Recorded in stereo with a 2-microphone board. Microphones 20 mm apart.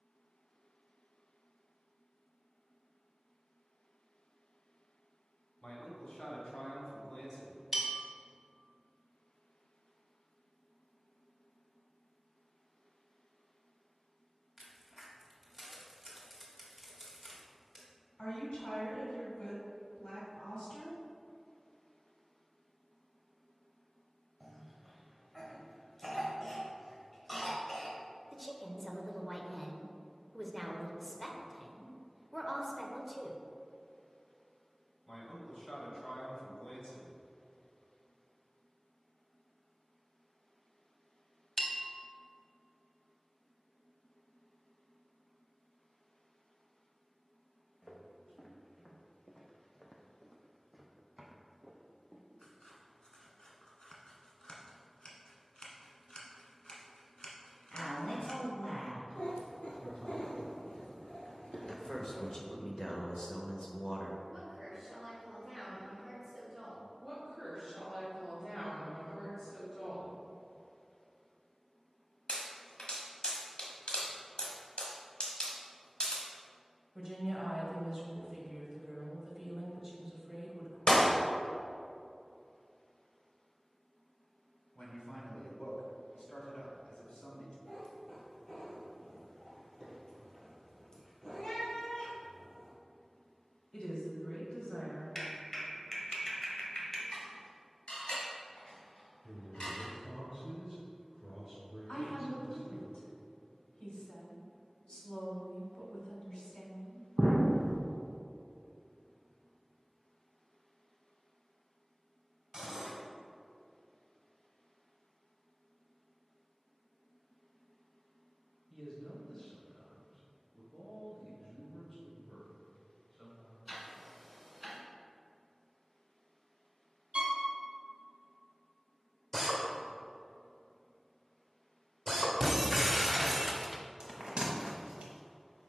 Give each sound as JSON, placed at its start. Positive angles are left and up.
{"t": 5.6, "sound": "a man speaking", "side_deg": 55, "distance_m": 1.6}
{"t": 7.7, "sound": "a bell", "side_deg": -25, "distance_m": 1.6}
{"t": 14.6, "sound": "a crack", "side_deg": -10, "distance_m": 1.4}
{"t": 18.2, "sound": "a woman speaking", "side_deg": 60, "distance_m": 2.5}
{"t": 24.4, "sound": "a cough", "side_deg": 15, "distance_m": 1.7}
{"t": 28.3, "sound": "a woman speaking", "side_deg": 0, "distance_m": 0.9}
{"t": 35.1, "sound": "a man speaking", "side_deg": 35, "distance_m": 1.9}
{"t": 41.6, "sound": "a bell", "side_deg": 15, "distance_m": 0.9}
{"t": 47.8, "sound": "footsteps", "side_deg": 65, "distance_m": 1.7}
{"t": 52.4, "sound": "scissors", "side_deg": 45, "distance_m": 1.3}
{"t": 57.7, "sound": "a man speaking", "side_deg": 70, "distance_m": 2.5}
{"t": 59.1, "sound": "a cat meowing", "side_deg": 85, "distance_m": 1.4}
{"t": 61.7, "sound": "a man speaking", "side_deg": 40, "distance_m": 1.1}
{"t": 64.3, "sound": "a woman speaking", "side_deg": -5, "distance_m": 1.5}
{"t": 67.0, "sound": "a woman speaking", "side_deg": 5, "distance_m": 1.8}
{"t": 72.3, "sound": "a pop", "side_deg": 70, "distance_m": 1.4}
{"t": 77.0, "sound": "a woman speaking", "side_deg": -30, "distance_m": 2.0}
{"t": 80.9, "sound": "a clap", "side_deg": 45, "distance_m": 0.9}
{"t": 84.8, "sound": "a man speaking", "side_deg": 65, "distance_m": 2.5}
{"t": 87.7, "sound": "a cat meowing", "side_deg": 35, "distance_m": 1.9}
{"t": 93.7, "sound": "a woman speaking", "side_deg": 50, "distance_m": 1.5}
{"t": 95.2, "sound": "a clap", "side_deg": 15, "distance_m": 1.3}
{"t": 97.1, "sound": "dishes clattering", "side_deg": 70, "distance_m": 2.0}
{"t": 99.2, "sound": "a man speaking", "side_deg": 0, "distance_m": 1.6}
{"t": 101.9, "sound": "a woman speaking", "side_deg": 65, "distance_m": 1.8}
{"t": 107.2, "sound": "an explosion", "side_deg": -25, "distance_m": 0.6}
{"t": 112.5, "sound": "cutlery clinking", "side_deg": -35, "distance_m": 1.9}
{"t": 118.7, "sound": "a man speaking", "side_deg": 25, "distance_m": 1.9}
{"t": 123.7, "sound": "ticking", "side_deg": 15, "distance_m": 1.4}
{"t": 127.1, "sound": "a violin", "side_deg": -75, "distance_m": 1.9}
{"t": 129.3, "sound": "a drill", "side_deg": 25, "distance_m": 1.6}
{"t": 132.4, "sound": "breaking glass", "side_deg": -10, "distance_m": 1.0}
{"t": 134.0, "sound": "a bell", "side_deg": -70, "distance_m": 1.3}